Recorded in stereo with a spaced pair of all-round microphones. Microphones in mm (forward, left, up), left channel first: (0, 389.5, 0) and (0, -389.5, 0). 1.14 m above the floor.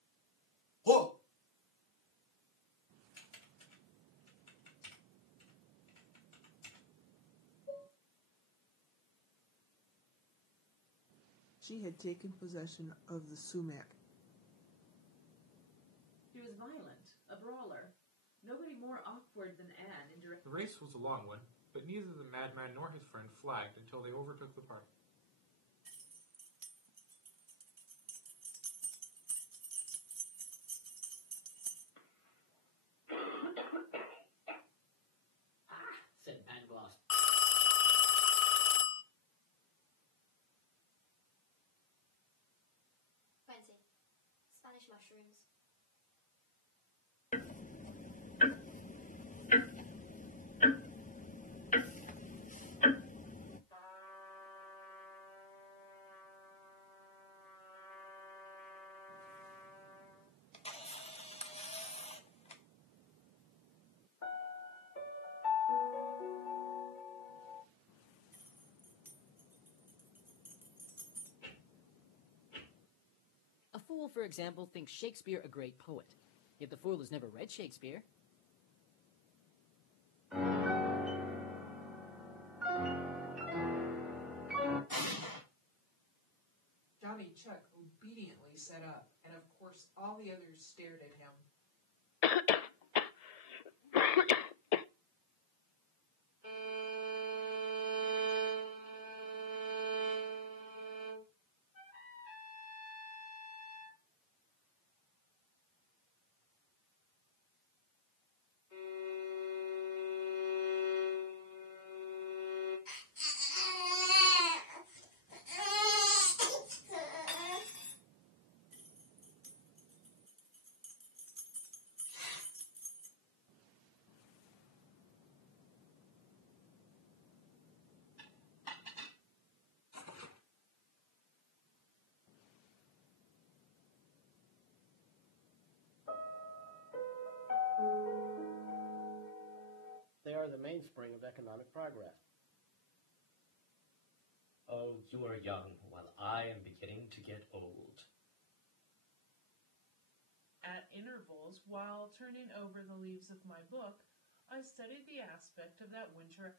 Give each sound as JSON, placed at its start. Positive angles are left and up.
{"t": 0.9, "sound": "a shout", "side_deg": 40, "distance_m": 1.3}
{"t": 3.2, "sound": "typing on a keyboard", "side_deg": 50, "distance_m": 3.5}
{"t": 7.7, "sound": "dishes clattering", "side_deg": 90, "distance_m": 3.0}
{"t": 11.6, "sound": "a woman speaking", "side_deg": 5, "distance_m": 0.5}
{"t": 16.3, "sound": "a woman speaking", "side_deg": 15, "distance_m": 2.5}
{"t": 20.4, "sound": "a man speaking", "side_deg": -20, "distance_m": 1.4}
{"t": 25.9, "sound": "keys jangling", "side_deg": -40, "distance_m": 0.7}
{"t": 32.0, "sound": "a cough", "side_deg": 40, "distance_m": 3.0}
{"t": 35.7, "sound": "a man speaking", "side_deg": 75, "distance_m": 3.0}
{"t": 37.1, "sound": "a phone ringing", "side_deg": 55, "distance_m": 0.5}
{"t": 43.5, "sound": "a woman speaking", "side_deg": 80, "distance_m": 3.0}
{"t": 47.3, "sound": "ticking", "side_deg": 10, "distance_m": 0.5}
{"t": 53.7, "sound": "a trumpet", "side_deg": 55, "distance_m": 4.5}
{"t": 60.5, "sound": "a camera shutter", "side_deg": 10, "distance_m": 1.1}
{"t": 64.2, "sound": "a piano", "side_deg": 75, "distance_m": 1.9}
{"t": 68.3, "sound": "keys jangling", "side_deg": -5, "distance_m": 1.0}
{"t": 71.4, "sound": "a whoosh", "side_deg": 85, "distance_m": 3.0}
{"t": 73.7, "sound": "a man speaking", "side_deg": 75, "distance_m": 0.6}
{"t": 80.3, "sound": "a piano", "side_deg": 0, "distance_m": 2.0}
{"t": 84.9, "sound": "an explosion", "side_deg": 25, "distance_m": 2.5}
{"t": 87.0, "sound": "a woman speaking", "side_deg": 85, "distance_m": 3.5}
{"t": 92.2, "sound": "a cough", "side_deg": 55, "distance_m": 0.6}
{"t": 96.4, "sound": "a violin", "side_deg": -20, "distance_m": 1.9}
{"t": 101.7, "sound": "a trumpet", "side_deg": 60, "distance_m": 4.5}
{"t": 108.7, "sound": "a violin", "side_deg": 70, "distance_m": 4.0}
{"t": 112.9, "sound": "a baby crying", "side_deg": 70, "distance_m": 3.0}
{"t": 117.3, "sound": "cutlery clinking", "side_deg": 30, "distance_m": 2.0}
{"t": 118.7, "sound": "keys jangling", "side_deg": -15, "distance_m": 1.4}
{"t": 122.1, "sound": "tearing paper", "side_deg": 55, "distance_m": 3.5}
{"t": 128.2, "sound": "dishes clattering", "side_deg": -30, "distance_m": 1.2}
{"t": 129.9, "sound": "tearing paper", "side_deg": 20, "distance_m": 0.8}
{"t": 136.1, "sound": "a piano", "side_deg": 75, "distance_m": 3.0}
{"t": 140.2, "sound": "a man speaking", "side_deg": -55, "distance_m": 1.1}
{"t": 144.7, "sound": "a man speaking", "side_deg": 40, "distance_m": 2.0}
{"t": 150.6, "sound": "a woman speaking", "side_deg": -30, "distance_m": 1.6}